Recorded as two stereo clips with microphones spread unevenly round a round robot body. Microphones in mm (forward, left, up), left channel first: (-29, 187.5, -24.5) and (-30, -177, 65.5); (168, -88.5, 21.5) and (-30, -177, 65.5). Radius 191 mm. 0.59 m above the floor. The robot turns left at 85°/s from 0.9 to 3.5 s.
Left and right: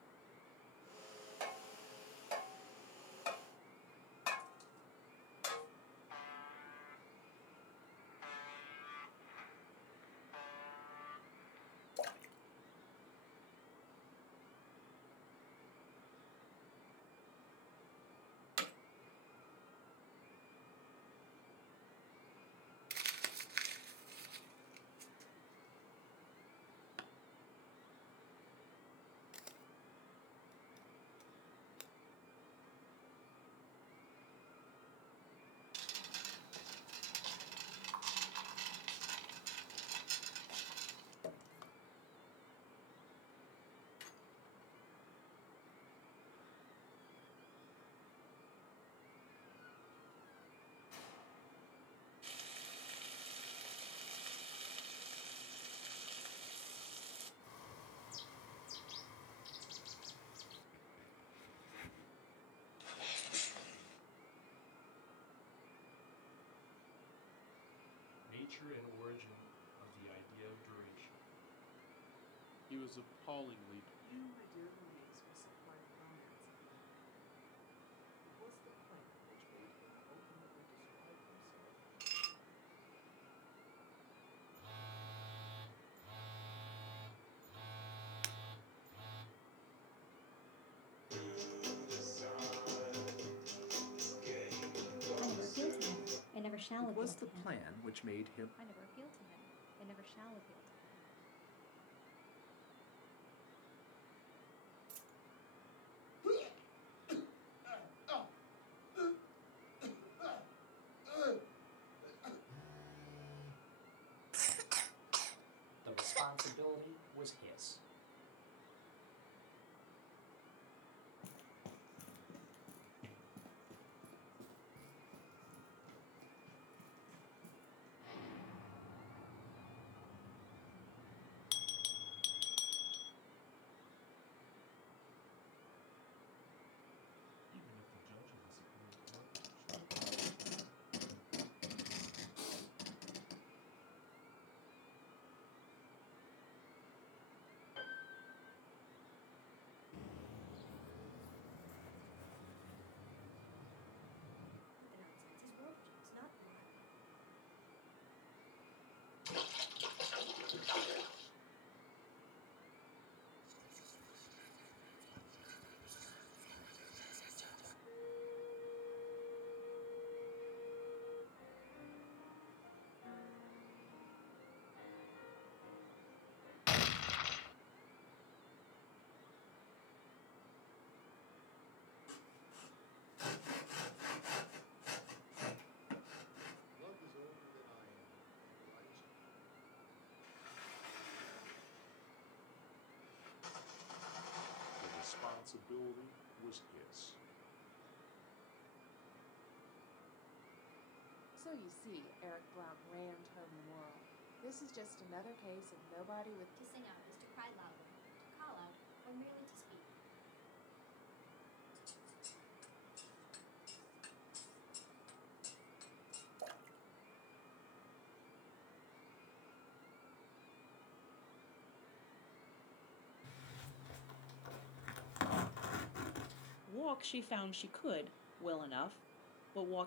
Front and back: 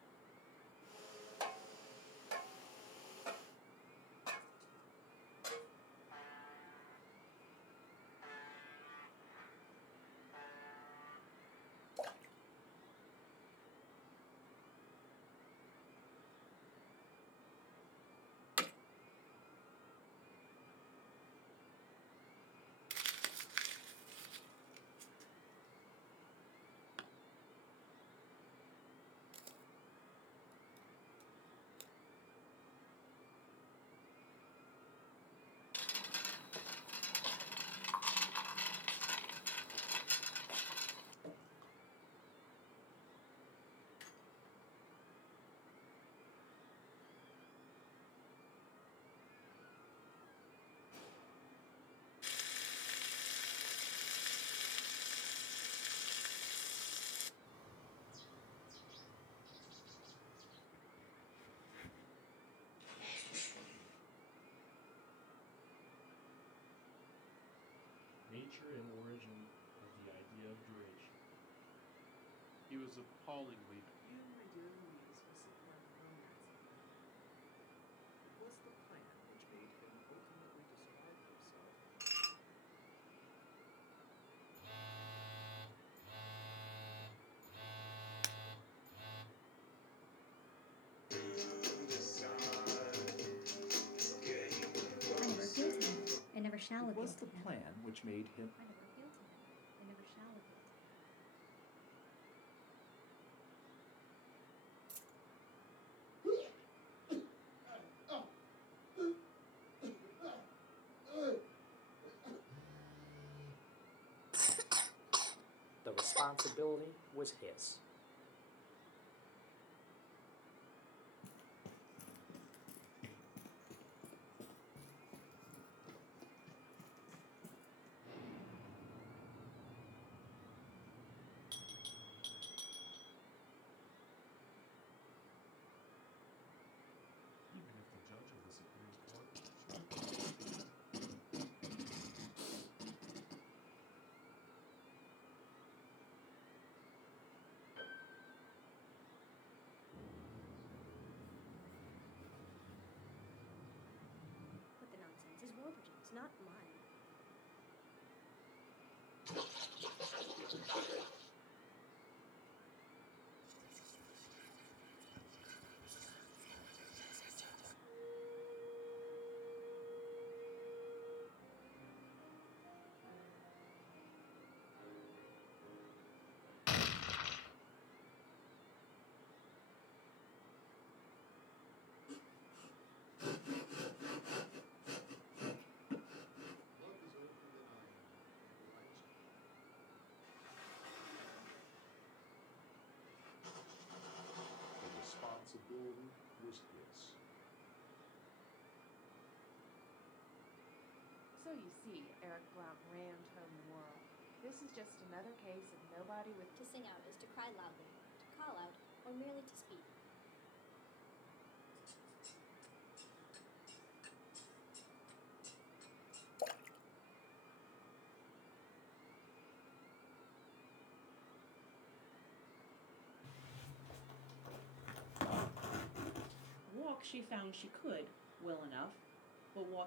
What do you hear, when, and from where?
1.4 s tapping: 80° right, 4.5 m; by 5.7 s 100° left, 4.5 m
6.1 s a buzzer: 95° left, 1.8 m
12.0 s a splash: 95° left, 0.9 m
18.6 s hammering: 70° right, 1.7 m
22.9 s crumpling: 160° right, 0.9 m
29.3 s a camera shutter: 150° left, 0.7 m
35.7 s dripping: 60° right, 0.8 m
41.2 s dripping: 140° left, 1.1 m
44.0 s a squeak: 40° left, 0.9 m
50.9 s a gunshot: 105° left, 4 m
52.2 s frying: 20° right, 0.7 m
57.4 s a bird: 125° left, 1.1 m
60.7 s a crack: 50° left, 0.8 m
62.8 s a sneeze: 80° left, 2.5 m
68.3 s a man speaking: 115° left, 4.5 m
72.7 s a man speaking: 95° left, 0.7 m
74.0 s a woman speaking: 50° left, 2 m
78.2 s a man speaking: 10° right, 1.8 m
82.0 s dishes clattering: 65° right, 0.6 m
84.5 s a phone buzzing: 105° right, 3 m
88.2 s breaking glass: 85° right, 0.9 m
91.1 s a guitar: 15° right, 1.6 m
95.2 s a woman speaking: 30° left, 0.9 m
96.8 s a man speaking: 60° left, 0.9 m
98.6 s a woman speaking: 160° left, 1.0 m
104.9 s a dropped coin: 115° right, 3 m
106.2 s a shout: 125° left, 3.5 m
112.5 s a phone buzzing: 165° left, 2 m
114.3 s a cough: 80° right, 1.2 m
115.8 s a man speaking: 50° right, 2 m
121.2 s footsteps: 55° left, 1.1 m; by 127.9 s 55° right, 3 m
128.0 s an explosion: 110° left, 4 m
131.5 s a bell: 125° left, 1.0 m
137.5 s a man speaking: 50° right, 4 m
138.9 s tape being pulled: 110° left, 3.5 m
142.4 s breathing: 60° left, 3.5 m
147.8 s a piano: 75° left, 3.5 m
149.9 s footsteps: 135° left, 0.7 m; by 154.6 s 90° left, 4.5 m
154.8 s a woman speaking: 55° right, 1.7 m
159.2 s a splash: 110° left, 4.5 m
163.4 s whispering: 160° right, 0.6 m
167.8 s a flute: 155° left, 2 m
171.3 s a piano: 125° left, 3 m
176.7 s an explosion: 40° left, 0.6 m
182.1 s sawing: 90° left, 3.5 m
186.7 s a man speaking: 150° right, 2 m
190.2 s a sliding door: 65° left, 4 m
193.4 s sawing: 90° left, 4 m
194.8 s a man speaking: 70° left, 0.9 m
201.4 s a woman speaking: 100° left, 1.0 m
206.6 s a woman speaking: 35° right, 2 m
211.8 s scissors: 75° left, 4.5 m
216.4 s a splash: 25° right, 0.5 m
223.2 s a zipper: 60° left, 1.7 m
226.7 s a woman speaking: 145° left, 0.8 m